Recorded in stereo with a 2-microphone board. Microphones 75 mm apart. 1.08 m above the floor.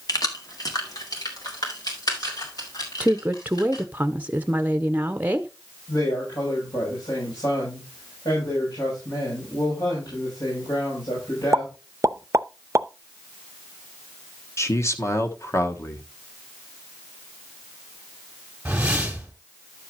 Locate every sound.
0.1 s keys jangling: 55° left (ahead or behind), 1.4 m; by 3.9 s 60° left (ahead or behind), 6.5 m
3.0 s a woman speaking: 20° right (ahead or behind), 0.6 m
5.9 s a woman speaking: 65° left (ahead or behind), 6.5 m
11.5 s a pop: 40° right (ahead or behind), 0.6 m
14.6 s a man speaking: 40° left (ahead or behind), 1.1 m
18.6 s a whoosh: 15° right (ahead or behind), 2 m